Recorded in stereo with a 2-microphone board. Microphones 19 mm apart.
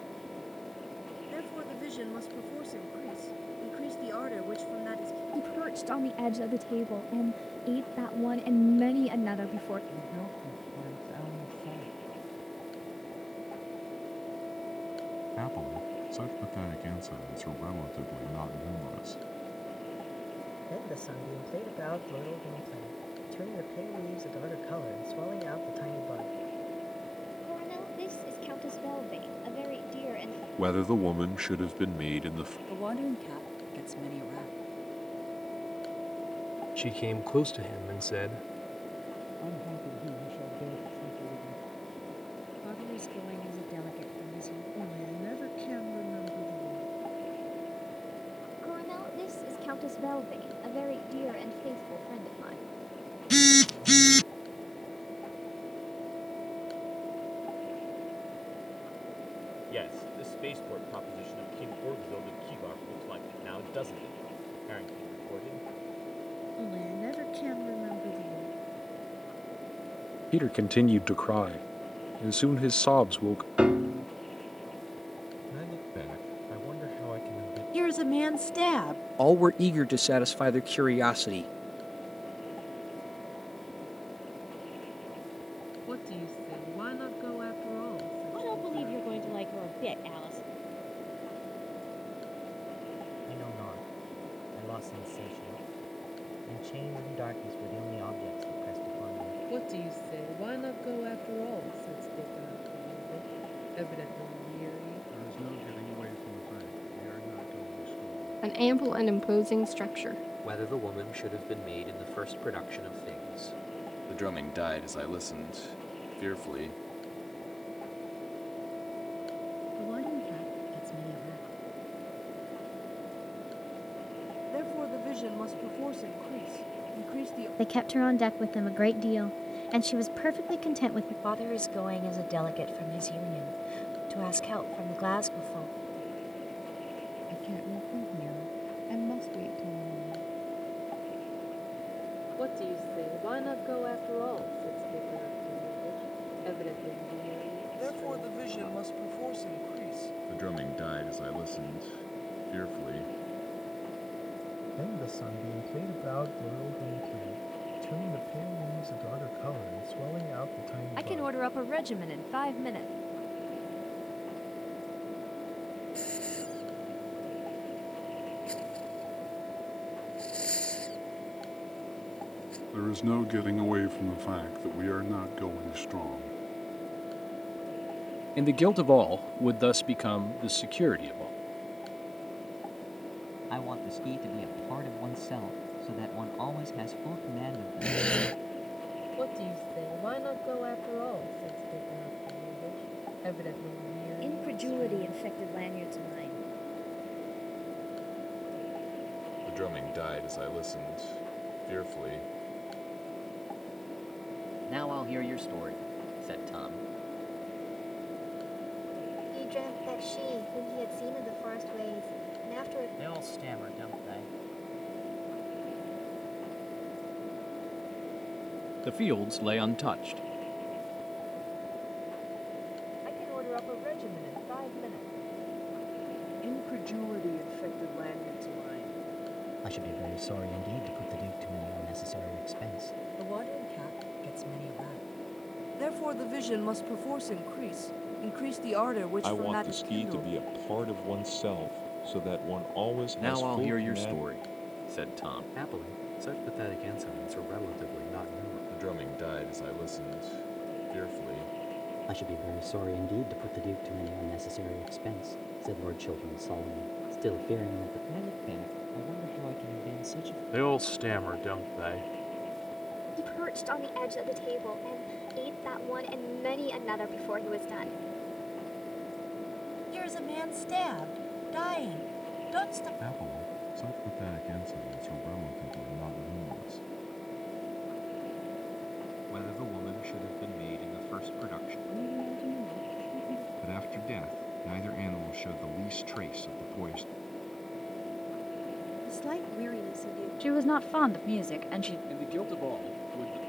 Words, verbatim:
Therefore the vision must perforce increase. Increase the ardor which from that is... He perched on the edge of the table and ate that one and many another before him. The milk for its own sake. Happily, such pathetic incidents are relatively not numerous. Then the sunbeam played about the little green plant, turning the pale leaves a darker color and swelling out the tiny bud. Coronel, this is Countess Belvane, a very dear and... Whether the woman should have been made in the... F the wandering cat gets many a rap. She came close to him and said, Unhappy he shall bear the fruit. Father is going in the delicate frenzy. Only I never can remember the word. Coronel, this is Countess Belvane, a very dear and faithful friend of mine. Yes, the spaceport proposition of King Orgzild of Kivark looks like it now, doesn't it? Harrington reported. Only I never can remember the word. Peter continued to cry, and soon his sobs woke. When I look back, I wonder how I can have been... Here's a man stabbed. All were eager to satisfy their curiosity. What do you say? Why not go after all? I don't believe you're going to like her a bit, Alice. I know not. I lost sensation. And chains and darkness were the only objects that pressed upon me. What do you say? Why not go after all, since they found the river? Evidently weary. There is no getting away from the bank. We are not going to school. An ample and imposing structure. Whether the woman should have been made in the first production of things. The drumming died as I listened, fearfully. The wandering cat gets many a rap. Therefore the vision must perforce increase. Increase the... They kept her on deck with them a great deal, and she was perfectly content with her. Father is going as a delegate from his union, to ask help from the Glasgow folk. I can't move from here, and must wait till morning. What do you say? Why not go after all, said Skipper, evidently weary. Therefore the vision must perforce increase. The drumming died as I listened, fearfully. Then the sunbeam played about the little green plant, turning the pale leaves a darker color and swelling out the tiny bud. I can order up a regiment in five minutes. There is no getting away from the fact that we are not going strong. And the guilt of all would thus become the security of all. I want the ski to be a part of oneself, so that one always has full command of them. What do you say? Why not go after all, said Stephen, evidently weary. Incredulity infected Lanyard's mind. The drumming died as I listened, fearfully. Now I'll hear your story, said Tom. He dreamt that she, whom he had seen in the forest ways, and after it... They all stammer, don't they? The fields lay untouched. I can order up a regiment in five minutes. Incredulity infected Lanyard's mind. I should be very sorry indeed to put the Duke to any unnecessary expense. The wandering cat gets many a rap. Therefore the vision must perforce increase. Increase the ardor which I from want that the ski to be a part of oneself, so that one always has Now I'll hear your story, said Tom. Happily, such pathetic incidents are relatively not numerous. The drumming died as I listened, fearfully. I should be very sorry indeed to put the Duke to any unnecessary expense, said Lord Chiltern solemnly, still fearing that the... When I look back, I wonder how I can have been such a... They all stammer, don't they? He perched on the edge of the table and ate that one and many another before he was done. There's a man stabbed, dying. Don't stop. Happily, such pathetic incidents are relatively not numerous. Whether the woman should have been made in the first production. But after death, neither animal showed the least trace of the poison. The slight weariness of you. She was not fond of music, and she... And the guilt of all would...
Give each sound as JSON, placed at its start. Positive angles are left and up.
{"t": 1.3, "sound": "a woman speaking", "side_deg": 10}
{"t": 5.3, "sound": "a woman speaking", "side_deg": -5}
{"t": 9.9, "sound": "a woman speaking", "side_deg": 80}
{"t": 15.4, "sound": "a man speaking", "side_deg": 15}
{"t": 20.7, "sound": "a man speaking", "side_deg": 70}
{"t": 27.4, "sound": "a woman speaking", "side_deg": 85}
{"t": 30.6, "sound": "a man speaking", "side_deg": -45}
{"t": 32.7, "sound": "a woman speaking", "side_deg": 25}
{"t": 36.8, "sound": "a man speaking", "side_deg": 75}
{"t": 39.4, "sound": "a man speaking", "side_deg": -10}
{"t": 42.6, "sound": "a woman speaking", "side_deg": 60}
{"t": 44.8, "sound": "a woman speaking", "side_deg": 65}
{"t": 48.6, "sound": "a woman speaking", "side_deg": 10}
{"t": 53.3, "sound": "a phone buzzing", "side_deg": 15}
{"t": 59.7, "sound": "a man speaking", "side_deg": 30}
{"t": 66.6, "sound": "a woman speaking", "side_deg": -5}
{"t": 70.3, "sound": "a man speaking", "side_deg": 55}
{"t": 73.6, "sound": "a piano", "side_deg": -65}
{"t": 75.5, "sound": "a man speaking", "side_deg": 0}
{"t": 77.7, "sound": "a woman speaking", "side_deg": 60}
{"t": 79.2, "sound": "a man speaking", "side_deg": -15}
{"t": 85.9, "sound": "a woman speaking", "side_deg": 65}
{"t": 88.3, "sound": "a woman speaking", "side_deg": 40}
{"t": 93.2, "sound": "a man speaking", "side_deg": 10}
{"t": 99.5, "sound": "a woman speaking", "side_deg": 20}
{"t": 105.1, "sound": "a man speaking", "side_deg": 85}
{"t": 108.4, "sound": "a woman speaking", "side_deg": -10}
{"t": 110.4, "sound": "a man speaking", "side_deg": 60}
{"t": 114.1, "sound": "a man speaking", "side_deg": 5}
{"t": 119.8, "sound": "a woman speaking", "side_deg": 35}
{"t": 124.5, "sound": "a woman speaking", "side_deg": -55}
{"t": 127.6, "sound": "a woman speaking", "side_deg": 35}
{"t": 131.2, "sound": "a woman speaking", "side_deg": 80}
{"t": 137.3, "sound": "a woman speaking", "side_deg": 45}
{"t": 142.4, "sound": "a woman speaking", "side_deg": 45}
{"t": 147.8, "sound": "a woman speaking", "side_deg": 50}
{"t": 150.3, "sound": "a man speaking", "side_deg": 75}
{"t": 154.8, "sound": "a man speaking", "side_deg": 50}
{"t": 161.0, "sound": "a woman speaking", "side_deg": 5}
{"t": 165.9, "sound": "a hiss", "side_deg": 70}
{"t": 172.7, "sound": "a man speaking", "side_deg": -20}
{"t": 178.4, "sound": "a man speaking", "side_deg": 20}
{"t": 183.5, "sound": "a man speaking", "side_deg": 35}
{"t": 187.8, "sound": "breathing", "side_deg": 80}
{"t": 189.2, "sound": "a woman speaking", "side_deg": 70}
{"t": 194.2, "sound": "a woman speaking", "side_deg": -10}
{"t": 199.5, "sound": "a man speaking", "side_deg": 30}
{"t": 204.7, "sound": "a man speaking", "side_deg": -50}
{"t": 209.3, "sound": "a woman speaking", "side_deg": 45}
{"t": 213.0, "sound": "a man speaking", "side_deg": 0}
{"t": 218.8, "sound": "a man speaking", "side_deg": -45}
{"t": 223.1, "sound": "a woman speaking", "side_deg": 10}
{"t": 226.4, "sound": "a woman speaking", "side_deg": 65}
{"t": 229.6, "sound": "a man speaking", "side_deg": 30}
{"t": 233.2, "sound": "a woman speaking", "side_deg": 30}
{"t": 235.8, "sound": "a woman speaking", "side_deg": 0}
{"t": 239.2, "sound": "a man speaking", "side_deg": 5}
{"t": 243.2, "sound": "a man speaking", "side_deg": -10}
{"t": 245.6, "sound": "a man speaking", "side_deg": -20}
{"t": 248.7, "sound": "a man speaking", "side_deg": 5}
{"t": 252.1, "sound": "a man speaking", "side_deg": 0}
{"t": 258.1, "sound": "a man speaking", "side_deg": -20}
{"t": 260.5, "sound": "a man speaking", "side_deg": 75}
{"t": 263.2, "sound": "a woman speaking", "side_deg": 65}
{"t": 269.9, "sound": "a woman speaking", "side_deg": 20}
{"t": 273.0, "sound": "a man speaking", "side_deg": 30}
{"t": 279.3, "sound": "a man speaking", "side_deg": 70}
{"t": 281.9, "sound": "a woman speaking", "side_deg": 75}
{"t": 283.6, "sound": "a man speaking", "side_deg": 85}
{"t": 289.1, "sound": "a woman speaking", "side_deg": 40}
{"t": 290.4, "sound": "a woman speaking", "side_deg": 60}
{"t": 292.1, "sound": "a man speaking", "side_deg": 70}